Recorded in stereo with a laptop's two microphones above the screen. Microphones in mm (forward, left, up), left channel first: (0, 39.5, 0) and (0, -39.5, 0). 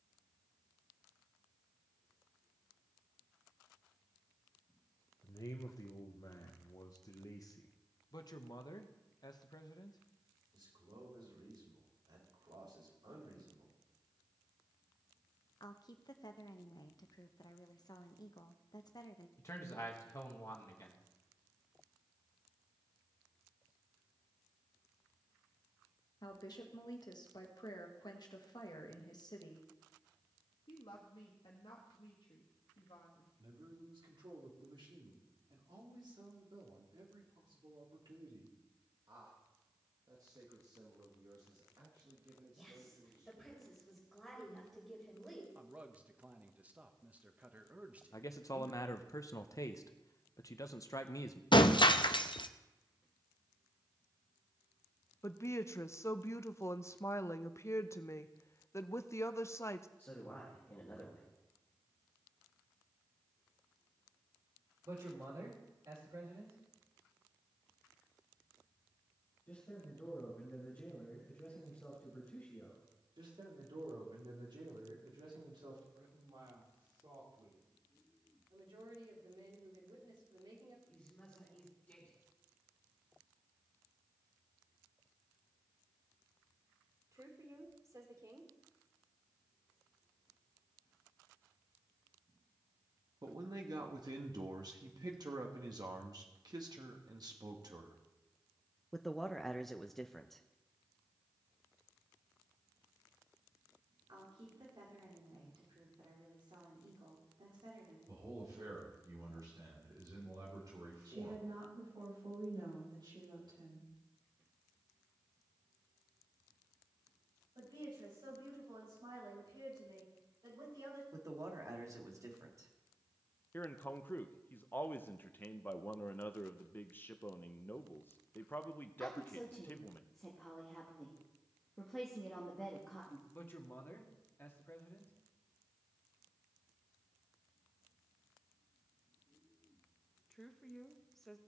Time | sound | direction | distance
5.2 | a man speaking | 45° left (ahead or behind) | 0.8 m
8.1 | a man speaking | 55° left (ahead or behind) | 0.9 m
10.5 | a man speaking | 70° right (ahead or behind) | 5 m
15.6 | a woman speaking | 55° left (ahead or behind) | 0.9 m
19.4 | a man speaking | 35° left (ahead or behind) | 1.2 m
26.2 | a woman speaking | 55° left (ahead or behind) | 1.4 m
30.7 | a woman speaking | 75° left (ahead or behind) | 1.4 m
33.4 | a man speaking | 80° right | 3 m
39.1 | a man speaking | 50° right (ahead or behind) | 1.8 m
42.5 | a woman speaking | centre (ahead or behind) | 4 m
45.5 | a man speaking | 20° right (ahead or behind) | 1.3 m
48.1 | a man speaking | 45° left (ahead or behind) | 0.6 m
51.5 | breaking glass | 80° left | 0.6 m
55.2 | a woman speaking | 35° left (ahead or behind) | 0.6 m
60.0 | a man speaking | 30° left (ahead or behind) | 1.6 m
64.8 | a man speaking | 55° right (ahead or behind) | 3 m
69.5 | a man speaking | 30° left (ahead or behind) | 3.5 m
73.2 | a man speaking | 75° right (ahead or behind) | 3 m
76.0 | a man speaking | 65° right (ahead or behind) | 3.5 m
78.5 | a woman speaking | 80° right | 3 m
80.9 | a man speaking | 20° left (ahead or behind) | 3 m
87.1 | a woman speaking | 45° right (ahead or behind) | 2.5 m
93.2 | a man speaking | 55° right (ahead or behind) | 1.3 m
98.9 | a man speaking | centre (ahead or behind) | 0.6 m
104.1 | a woman speaking | 80° right | 3 m
108.1 | a man speaking | 50° right (ahead or behind) | 3 m
111.0 | a woman speaking | 70° right (ahead or behind) | 6 m
117.5 | a woman speaking | 70° right (ahead or behind) | 6.5 m
121.1 | a man speaking | 40° right (ahead or behind) | 1.5 m
123.5 | a man speaking | 25° left (ahead or behind) | 0.6 m
129.0 | a woman speaking | 5° left (ahead or behind) | 1.3 m
133.3 | a man speaking | 25° left (ahead or behind) | 1.6 m
140.3 | a woman speaking | 5° left (ahead or behind) | 1.3 m